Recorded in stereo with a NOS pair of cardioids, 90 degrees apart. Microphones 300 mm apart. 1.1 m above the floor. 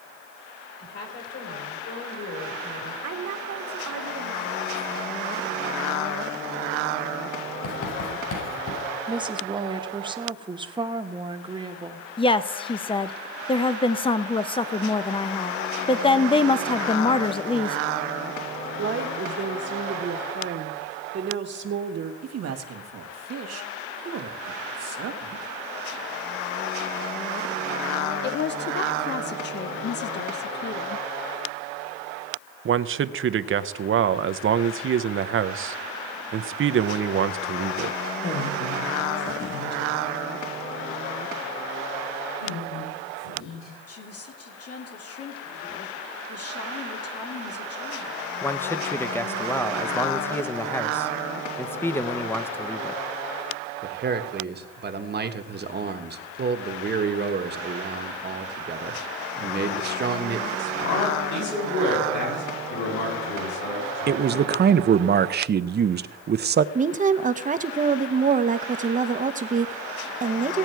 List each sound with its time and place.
0.8 s a woman speaking: 55° left, 4 m
3.0 s a woman speaking: 70° right, 1.7 m
7.6 s writing: 60° left, 6 m
9.1 s a woman speaking: 15° right, 1.1 m
12.2 s a woman speaking: 15° left, 0.7 m
18.8 s a woman speaking: 45° right, 1.3 m
22.2 s a man speaking: 60° right, 1.7 m
28.2 s a woman speaking: 35° left, 0.5 m
32.6 s a man speaking: 45° right, 0.7 m
38.2 s a woman speaking: 55° left, 2 m
42.4 s a woman speaking: 65° left, 7 m
43.9 s a woman speaking: 50° left, 2.5 m
48.4 s a man speaking: 10° left, 0.8 m
53.8 s a man speaking: 35° right, 1.3 m
60.6 s a man speaking: 70° left, 6.5 m
64.1 s a man speaking: 35° right, 0.6 m
66.8 s a woman speaking: 25° right, 0.8 m